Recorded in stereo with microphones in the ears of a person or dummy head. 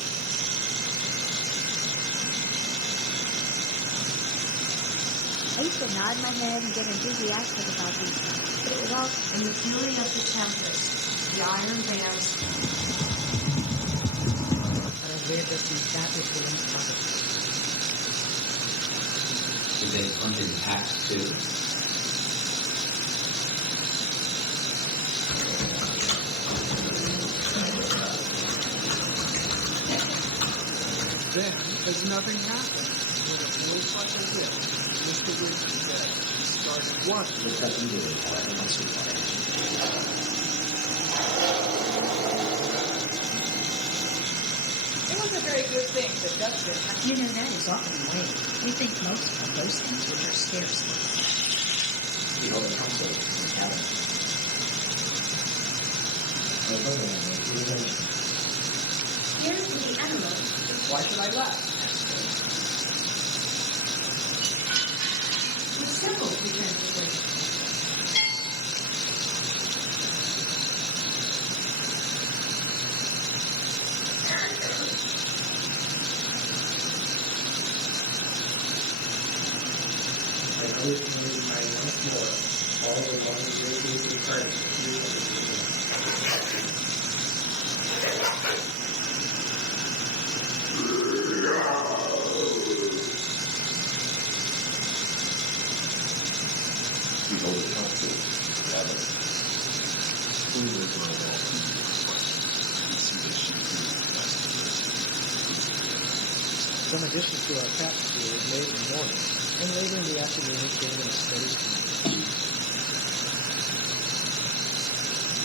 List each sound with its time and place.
5.6 s a woman speaking: 20° left (ahead or behind), 0.6 m
9.3 s a woman speaking: 85° left, 1.9 m
12.4 s a rattle: 15° left (ahead or behind), 0.5 m
15.0 s a man speaking: 45° left (ahead or behind), 0.8 m
19.8 s a man speaking: 55° left (ahead or behind), 6 m
25.3 s typing on a keyboard: 45° left (ahead or behind), 7 m
31.3 s a woman speaking: 90° right, 0.9 m
37.4 s a man speaking: 30° left (ahead or behind), 3 m
39.5 s a sliding door: 50° right (ahead or behind), 3.5 m
45.1 s a woman speaking: 5° left (ahead or behind), 2 m
47.0 s a woman speaking: 45° left (ahead or behind), 1.4 m
51.0 s crumpling: 40° left (ahead or behind), 2 m
52.4 s a man speaking: 60° left (ahead or behind), 2.5 m
56.6 s a man speaking: 50° left (ahead or behind), 6.5 m
59.4 s a woman speaking: 55° right (ahead or behind), 3 m
60.9 s a man speaking: 25° left (ahead or behind), 1.8 m
64.4 s a chime: 85° right, 1.8 m
65.7 s a woman speaking: 55° left (ahead or behind), 4.5 m
68.2 s a bell: 50° left (ahead or behind), 6 m
74.2 s a cough: 70° left (ahead or behind), 5 m
80.4 s a man speaking: 65° left (ahead or behind), 7 m
85.9 s a zipper: 55° left (ahead or behind), 5 m
90.7 s a scream: 50° left (ahead or behind), 5.5 m
97.3 s a man speaking: 45° left (ahead or behind), 3 m
100.5 s a man speaking: 85° right, 1.4 m
106.9 s a man speaking: 25° left (ahead or behind), 0.8 m
112.0 s a snare drum: 25° left (ahead or behind), 0.6 m